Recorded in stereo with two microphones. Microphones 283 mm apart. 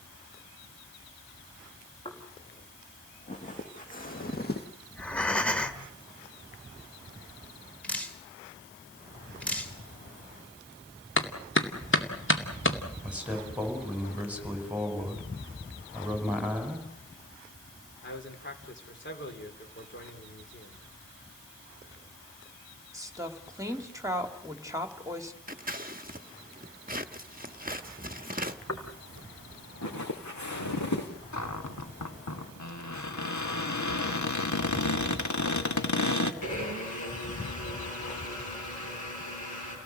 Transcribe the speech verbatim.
I step boldly and briskly forward. I rub my eye. I was in practice for several years before joining the museum. Stuff cleaned trout with chopped oysters.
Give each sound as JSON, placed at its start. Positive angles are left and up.
{"t": 2.0, "sound": "footsteps", "side_deg": 20, "distance_m": 6.0}
{"t": 4.9, "sound": "breathing", "side_deg": 5, "distance_m": 1.6}
{"t": 7.8, "sound": "dripping", "side_deg": 5, "distance_m": 3.0}
{"t": 11.2, "sound": "a clap", "side_deg": 45, "distance_m": 2.5}
{"t": 13.0, "sound": "a man speaking", "side_deg": -5, "distance_m": 5.0}
{"t": 18.0, "sound": "a man speaking", "side_deg": 40, "distance_m": 3.5}
{"t": 22.9, "sound": "a woman speaking", "side_deg": -10, "distance_m": 2.5}
{"t": 25.5, "sound": "scissors", "side_deg": -30, "distance_m": 0.9}
{"t": 28.7, "sound": "footsteps", "side_deg": 70, "distance_m": 5.0}
{"t": 31.3, "sound": "a cupboard door", "side_deg": 80, "distance_m": 1.4}
{"t": 36.4, "sound": "a blender", "side_deg": 90, "distance_m": 9.5}